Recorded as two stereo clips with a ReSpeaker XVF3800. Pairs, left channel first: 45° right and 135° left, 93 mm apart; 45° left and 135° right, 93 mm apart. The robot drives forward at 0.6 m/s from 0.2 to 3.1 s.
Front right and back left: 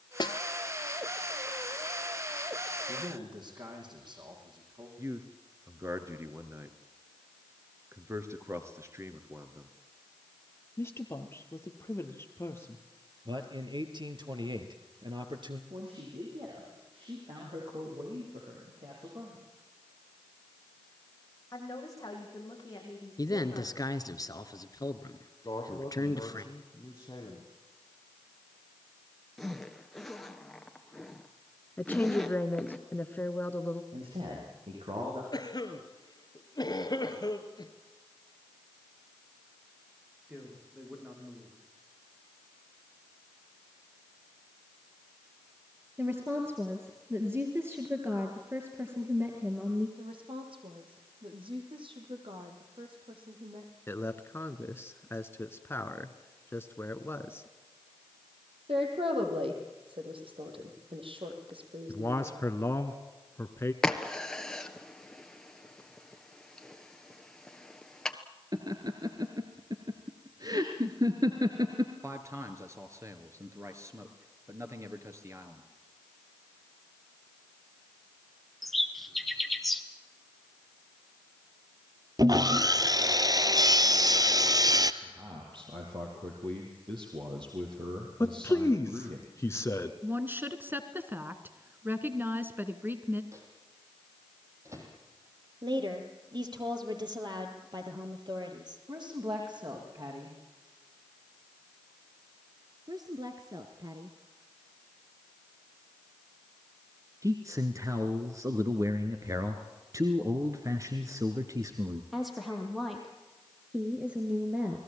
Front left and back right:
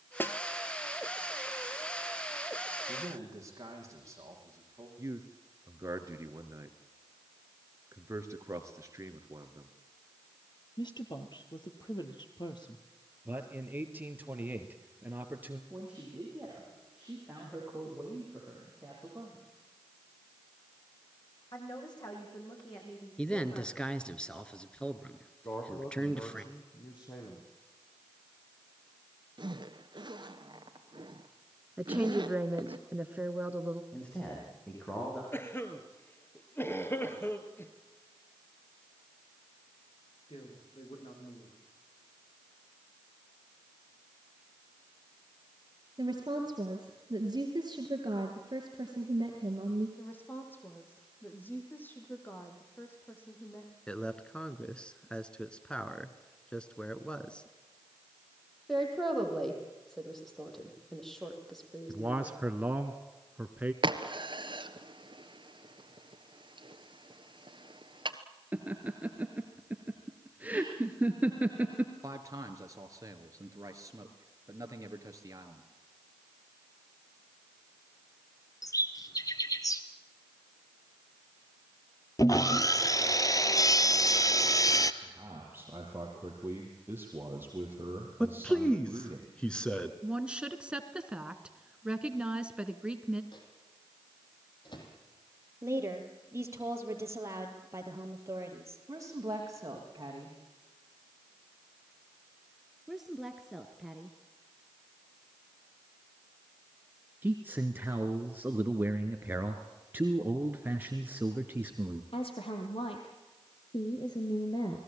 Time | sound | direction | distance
0.2 | a snare drum | 20° right | 1.0 m
2.9 | a man speaking | 170° left | 7 m
5.0 | a man speaking | straight behind | 2 m
10.8 | a woman speaking | 15° left | 3 m
13.2 | a man speaking | 160° left | 3 m
15.7 | a man speaking | 145° left | 7 m
21.5 | a woman speaking | 10° left | 8 m
23.2 | a man speaking | 30° right | 1.7 m
25.4 | a man speaking | 5° left | 4.5 m
29.4 | a zipper | 130° right | 1.5 m
31.8 | a woman speaking | 90° right | 1.5 m
33.9 | a man speaking | 125° left | 7 m
35.3 | a cough | 15° right | 2.5 m
40.3 | a man speaking | 55° left | 8.5 m
46.0 | a woman speaking | 165° right | 3 m
50.0 | a woman speaking | 115° left | 5 m
53.9 | a man speaking | 20° right | 1.4 m
58.7 | a woman speaking | 135° left | 5 m
61.9 | a man speaking | 75° right | 1.2 m
63.8 | a crack | 125° right | 1.4 m
68.5 | laughter | 155° left | 1.7 m
72.0 | a man speaking | 175° right | 2.5 m
78.6 | a bird | 45° left | 1.7 m
82.2 | sawing | 95° left | 0.9 m
85.0 | a man speaking | 160° left | 3.5 m
88.2 | a man speaking | 25° right | 1.7 m
90.0 | a woman speaking | 160° left | 1.7 m
93.3 | a microwave | 80° left | 4.5 m
95.6 | a woman speaking | 170° left | 4 m
98.9 | a woman speaking | 170° left | 8 m
102.9 | a woman speaking | 140° left | 1.6 m
107.2 | a man speaking | 165° left | 1.7 m
112.1 | a woman speaking | 45° left | 3.5 m
113.7 | a woman speaking | 65° left | 2 m